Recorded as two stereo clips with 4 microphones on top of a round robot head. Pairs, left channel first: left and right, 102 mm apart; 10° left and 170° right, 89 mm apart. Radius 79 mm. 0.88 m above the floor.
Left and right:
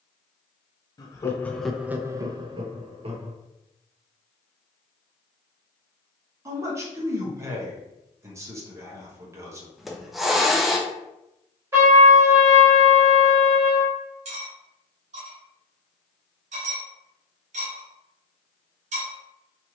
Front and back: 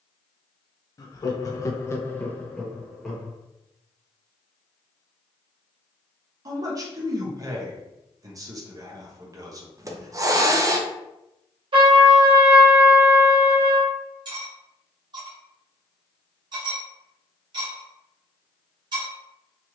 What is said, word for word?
How much do you pay? Insisted a half a dozen.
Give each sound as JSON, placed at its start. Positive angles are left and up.
{"t": 1.0, "sound": "laughter", "azimuth_deg": 50, "distance_m": 0.7}
{"t": 6.5, "sound": "a man speaking", "azimuth_deg": -140, "distance_m": 0.8}
{"t": 9.8, "sound": "a hiss", "azimuth_deg": -175, "distance_m": 0.5}
{"t": 11.7, "sound": "a trumpet", "azimuth_deg": -155, "distance_m": 1.3}
{"t": 14.2, "sound": "cutlery clinking", "azimuth_deg": -115, "distance_m": 0.9}